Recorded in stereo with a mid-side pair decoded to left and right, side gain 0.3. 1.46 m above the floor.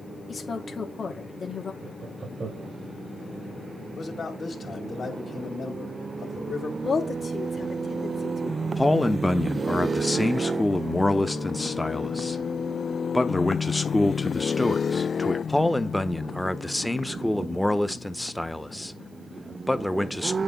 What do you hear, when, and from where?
0.3 s a woman speaking: 50° left, 1.8 m
1.8 s laughter: 70° right, 1.3 m
3.9 s a man speaking: 55° left, 2.5 m
6.8 s a woman speaking: 60° left, 2 m
8.8 s a man speaking: 10° left, 1.0 m
15.5 s a man speaking: straight ahead, 1.0 m